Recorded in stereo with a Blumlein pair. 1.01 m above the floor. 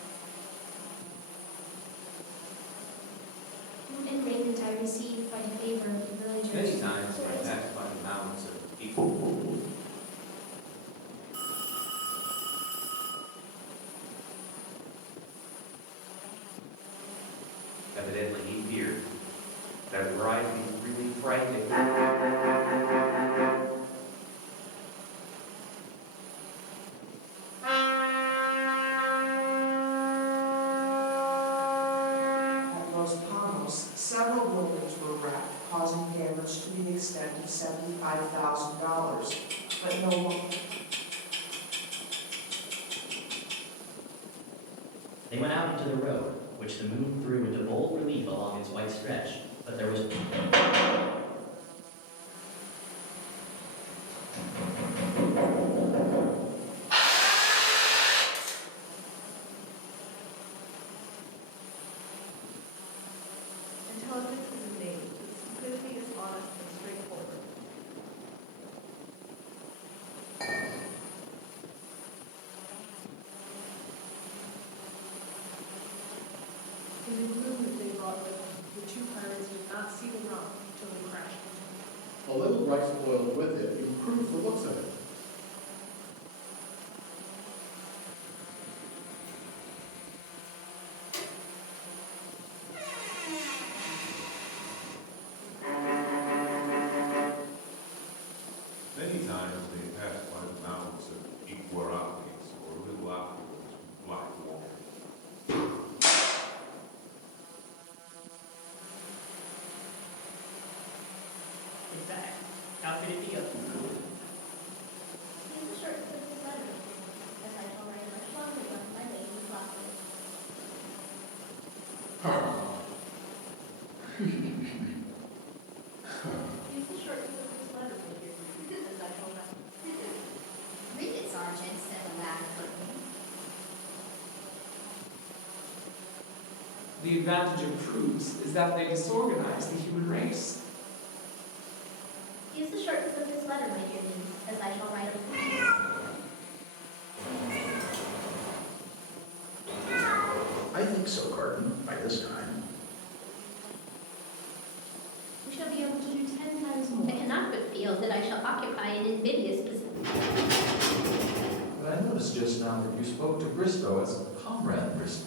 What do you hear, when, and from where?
3.9 s a woman speaking: 65° left, 0.9 m; by 7.5 s 40° right, 1.7 m
6.5 s a man speaking: 30° left, 0.9 m
9.0 s knocking: 25° right, 1.2 m
11.3 s a phone ringing: 45° right, 1.6 m
17.9 s a man speaking: 15° right, 1.2 m
21.7 s a violin: 30° right, 1.6 m
27.6 s a trumpet: 15° right, 1.3 m
32.7 s a woman speaking: 60° right, 0.8 m
39.3 s ticking: 25° right, 1.8 m
45.3 s a man speaking: 20° left, 1.1 m
50.1 s hammering: 45° right, 1.4 m
56.9 s a drill: 60° right, 1.7 m
58.3 s a camera shutter: 40° left, 0.8 m
63.9 s a woman speaking: 35° right, 0.6 m
70.4 s a clink: 20° right, 0.9 m
77.1 s a woman speaking: 20° right, 0.8 m
82.3 s a man speaking: 45° right, 1.4 m
89.2 s keys jangling: 70° left, 0.8 m
92.7 s a squeak: 55° right, 1.4 m
95.6 s a violin: 55° left, 1.0 m
98.9 s a man speaking: 25° right, 1.6 m
105.5 s a crack: 55° left, 0.6 m
111.9 s a man speaking: 45° left, 0.6 m
113.5 s a drawer: 5° left, 0.8 m
115.5 s a woman speaking: 15° right, 0.8 m
122.2 s laughter: 15° right, 0.6 m
126.7 s a woman speaking: 15° right, 1.4 m
128.4 s a giggle: 40° right, 1.5 m
130.9 s a woman speaking: 20° left, 1.1 m
137.0 s a woman speaking: 45° left, 0.8 m
142.5 s a woman speaking: 25° right, 1.9 m
145.3 s a cat meowing: 20° right, 1.5 m
150.7 s a man speaking: 25° left, 0.9 m
155.5 s a woman speaking: 25° right, 0.5 m
157.1 s a woman speaking: 20° left, 0.7 m
159.9 s breathing: 65° right, 1.4 m
161.8 s a man speaking: 20° right, 1.3 m